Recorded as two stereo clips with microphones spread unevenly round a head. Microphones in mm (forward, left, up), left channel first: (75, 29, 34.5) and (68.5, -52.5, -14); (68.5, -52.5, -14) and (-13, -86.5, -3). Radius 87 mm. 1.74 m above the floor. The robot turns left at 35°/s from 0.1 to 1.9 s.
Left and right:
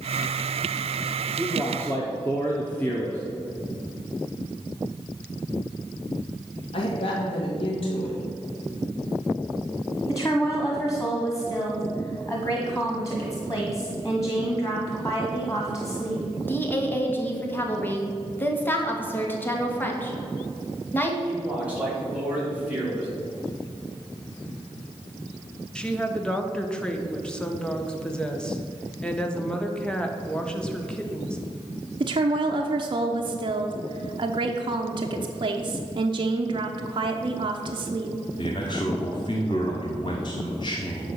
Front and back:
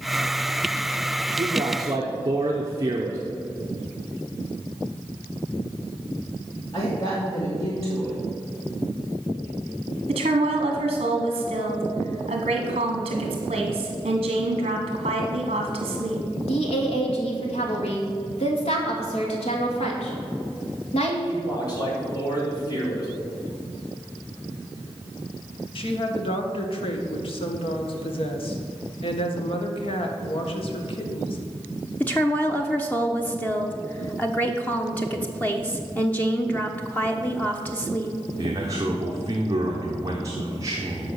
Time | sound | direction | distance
1.4 | a man speaking | 165° left | 0.7 m
6.7 | a woman speaking | 95° left | 2.5 m
10.1 | a woman speaking | 155° left | 1.4 m
16.5 | a woman speaking | 35° left | 2.0 m
21.3 | a man speaking | 20° right | 4 m
25.8 | a woman speaking | 10° left | 1.5 m
32.0 | a woman speaking | 50° right | 0.9 m
38.4 | a man speaking | 135° left | 0.9 m